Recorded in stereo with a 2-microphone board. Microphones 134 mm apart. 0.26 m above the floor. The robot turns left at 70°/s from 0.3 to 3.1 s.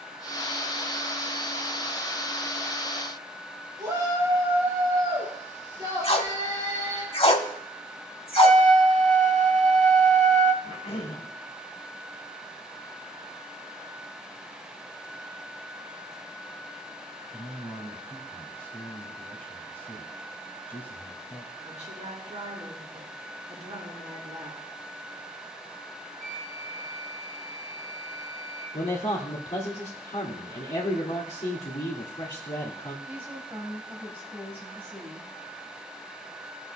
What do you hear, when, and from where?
3.8 s a shout: 30° right (ahead or behind), 5.5 m
6.0 s tape being pulled: 45° left (ahead or behind), 0.8 m
8.4 s a trumpet: 65° right (ahead or behind), 0.6 m
10.6 s a cough: 50° left (ahead or behind), 2 m
17.3 s a man speaking: 15° left (ahead or behind), 1.3 m
21.6 s a woman speaking: 60° right (ahead or behind), 4 m
26.2 s a flute: 5° left (ahead or behind), 5 m
28.7 s a man speaking: 55° left (ahead or behind), 1.9 m
33.0 s a woman speaking: 15° right (ahead or behind), 1.2 m